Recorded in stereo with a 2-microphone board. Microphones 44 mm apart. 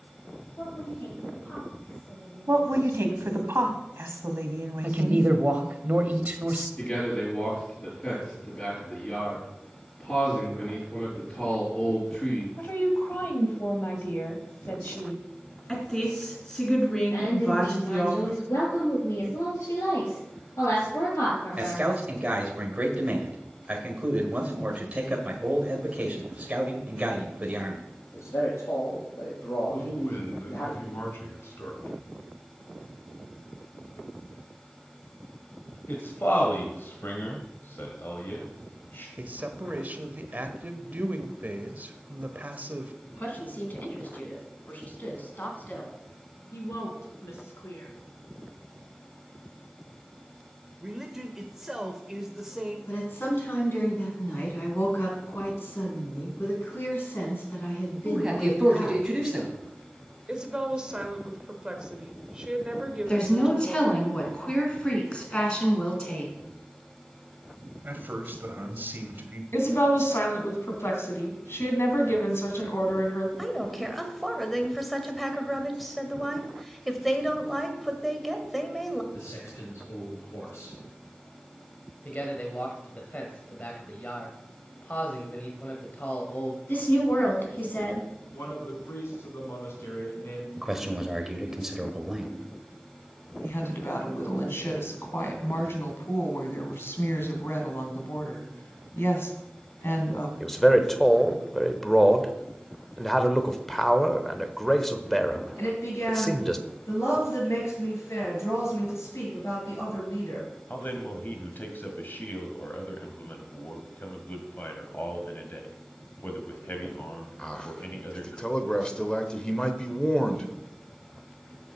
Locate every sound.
0.6 s a woman speaking: 80° left, 6.5 m
2.5 s a woman speaking: 65° right (ahead or behind), 1.9 m
4.8 s a man speaking: 40° right (ahead or behind), 1.3 m
6.8 s a man speaking: 25° left (ahead or behind), 5 m
12.6 s a woman speaking: 45° left (ahead or behind), 2 m
15.7 s a woman speaking: 15° left (ahead or behind), 3.5 m
17.1 s a woman speaking: 80° left, 5.5 m
21.6 s a man speaking: 30° right (ahead or behind), 1.7 m
28.1 s a man speaking: 80° left, 6 m
29.7 s a man speaking: 60° left (ahead or behind), 3.5 m
35.9 s a man speaking: 55° left (ahead or behind), 1.5 m
39.2 s a man speaking: 40° right (ahead or behind), 1.1 m
43.1 s a woman speaking: 40° left (ahead or behind), 2.5 m
46.5 s a woman speaking: 70° left (ahead or behind), 3.5 m
50.8 s a man speaking: 10° right (ahead or behind), 1.1 m
52.9 s a woman speaking: 55° left (ahead or behind), 3.5 m
58.0 s a man speaking: 10° right (ahead or behind), 2 m
60.3 s a woman speaking: 20° right (ahead or behind), 1.3 m
63.1 s a woman speaking: 25° left (ahead or behind), 3.5 m
67.8 s a man speaking: 45° right (ahead or behind), 1.8 m
69.5 s a woman speaking: 65° left (ahead or behind), 2.5 m
73.4 s a woman speaking: centre (ahead or behind), 1.6 m
79.1 s a man speaking: 80° left, 6 m
82.0 s a man speaking: 40° left (ahead or behind), 1.5 m
86.7 s a woman speaking: 45° left (ahead or behind), 3 m
88.3 s a man speaking: 65° left (ahead or behind), 4 m
90.6 s a man speaking: 10° right (ahead or behind), 1.5 m
93.4 s a woman speaking: 60° left (ahead or behind), 2.5 m
100.4 s a man speaking: 5° left (ahead or behind), 1.0 m
105.6 s a woman speaking: 80° left, 5.5 m
110.7 s a man speaking: 45° left (ahead or behind), 1.6 m
117.4 s a man speaking: 20° left (ahead or behind), 1.1 m